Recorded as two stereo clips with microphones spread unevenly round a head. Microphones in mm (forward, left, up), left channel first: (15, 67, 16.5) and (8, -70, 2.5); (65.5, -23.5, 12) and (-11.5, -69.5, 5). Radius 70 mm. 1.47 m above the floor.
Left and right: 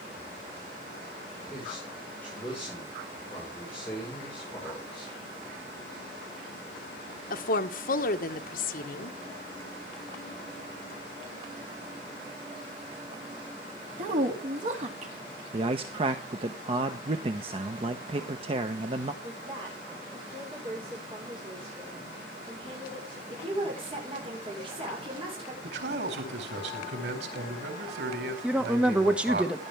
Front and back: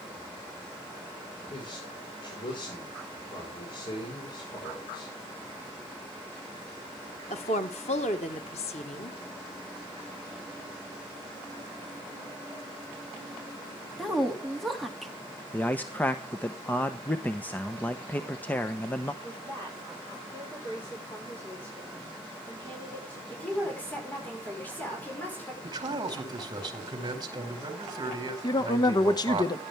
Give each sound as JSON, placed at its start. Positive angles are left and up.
{"t": 1.5, "sound": "a man speaking", "azimuth_deg": 5, "distance_m": 6.5}
{"t": 7.3, "sound": "a woman speaking", "azimuth_deg": 60, "distance_m": 1.5}
{"t": 14.0, "sound": "a woman speaking", "azimuth_deg": -60, "distance_m": 3.0}
{"t": 15.5, "sound": "a man speaking", "azimuth_deg": -40, "distance_m": 1.0}
{"t": 19.2, "sound": "a woman speaking", "azimuth_deg": -40, "distance_m": 4.0}
{"t": 23.3, "sound": "a woman speaking", "azimuth_deg": -40, "distance_m": 5.5}
{"t": 25.6, "sound": "a man speaking", "azimuth_deg": -105, "distance_m": 4.5}
{"t": 28.4, "sound": "a woman speaking", "azimuth_deg": -10, "distance_m": 1.1}